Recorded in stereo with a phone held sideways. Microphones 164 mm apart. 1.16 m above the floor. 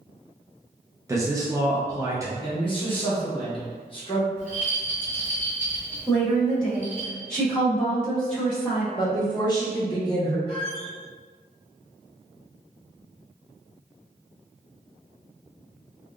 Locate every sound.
1.1 s a man speaking: 20° right (ahead or behind), 0.5 m
2.4 s a man speaking: 30° left (ahead or behind), 1.1 m
4.4 s a rattle: 15° right (ahead or behind), 1.8 m
6.1 s a woman speaking: 10° left (ahead or behind), 1.5 m
9.0 s a woman speaking: 25° left (ahead or behind), 1.0 m
10.5 s a squeak: 20° left (ahead or behind), 1.3 m